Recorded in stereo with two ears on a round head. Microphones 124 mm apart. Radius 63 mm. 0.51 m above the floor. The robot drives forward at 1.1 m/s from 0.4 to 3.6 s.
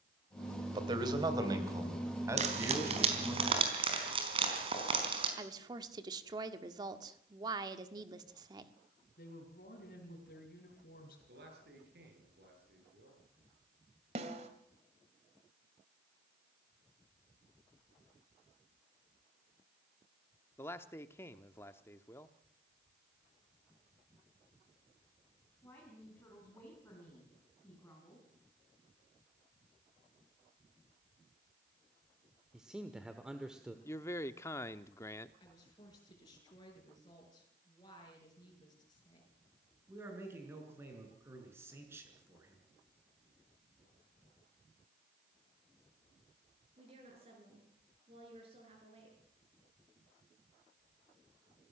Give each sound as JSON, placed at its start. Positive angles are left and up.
{"t": 0.8, "sound": "a man speaking", "side_deg": -35, "distance_m": 2.5}
{"t": 2.4, "sound": "frying", "side_deg": -55, "distance_m": 3.5}
{"t": 5.4, "sound": "a woman speaking", "side_deg": -30, "distance_m": 1.4}
{"t": 9.2, "sound": "a woman speaking", "side_deg": 65, "distance_m": 3.5}
{"t": 11.3, "sound": "a man speaking", "side_deg": -80, "distance_m": 8.5}
{"t": 14.2, "sound": "a snare drum", "side_deg": -45, "distance_m": 2.0}
{"t": 20.6, "sound": "a man speaking", "side_deg": 15, "distance_m": 1.0}
{"t": 25.6, "sound": "a woman speaking", "side_deg": 20, "distance_m": 6.0}
{"t": 32.5, "sound": "a man speaking", "side_deg": -5, "distance_m": 1.2}
{"t": 33.9, "sound": "a man speaking", "side_deg": 20, "distance_m": 0.7}
{"t": 35.4, "sound": "a woman speaking", "side_deg": 30, "distance_m": 6.5}
{"t": 39.9, "sound": "a man speaking", "side_deg": -20, "distance_m": 5.5}
{"t": 46.8, "sound": "a woman speaking", "side_deg": -40, "distance_m": 7.0}